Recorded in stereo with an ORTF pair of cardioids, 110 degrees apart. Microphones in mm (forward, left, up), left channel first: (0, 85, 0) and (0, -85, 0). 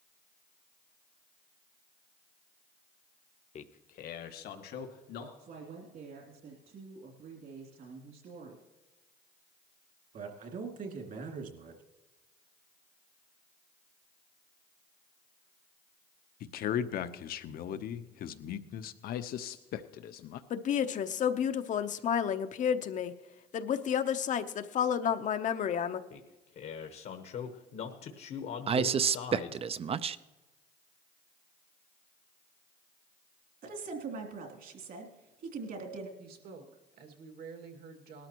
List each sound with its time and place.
3.5 s a man speaking: 40° left, 0.9 m; by 5.3 s 80° left, 2.5 m
5.4 s a woman speaking: 60° right, 3 m
10.1 s a man speaking: 55° right, 2.5 m
16.4 s a man speaking: 60° left, 0.9 m
19.0 s a man speaking: 70° left, 0.6 m
20.5 s a woman speaking: 50° left, 0.8 m
26.1 s a man speaking: 60° left, 1.2 m
28.7 s a man speaking: 35° right, 0.6 m
33.6 s a woman speaking: 65° right, 3 m
36.2 s a woman speaking: 65° right, 2 m